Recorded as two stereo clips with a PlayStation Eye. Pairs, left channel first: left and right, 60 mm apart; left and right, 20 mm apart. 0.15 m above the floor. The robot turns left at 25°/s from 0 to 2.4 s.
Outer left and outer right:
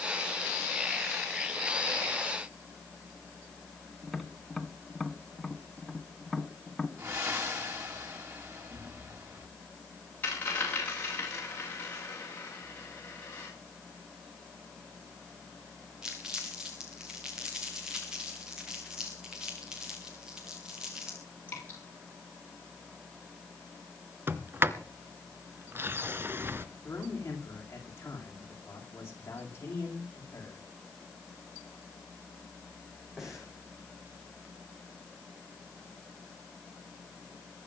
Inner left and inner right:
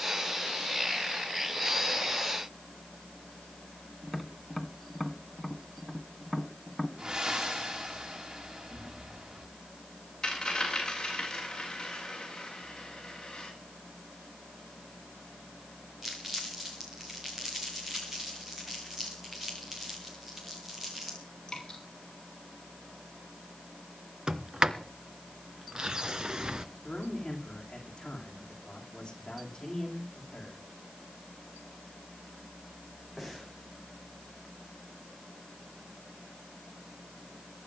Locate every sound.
4.0 s tapping: centre (ahead or behind), 1.8 m
7.0 s breathing: 55° right (ahead or behind), 6.5 m
10.2 s a dropped coin: 30° left (ahead or behind), 9 m
16.0 s crumpling: 15° right (ahead or behind), 4.5 m
21.5 s dripping: 30° left (ahead or behind), 8.5 m
24.3 s a sliding door: 40° right (ahead or behind), 1.4 m
26.8 s a man speaking: 40° left (ahead or behind), 8.5 m
33.2 s breathing: 5° right (ahead or behind), 7.5 m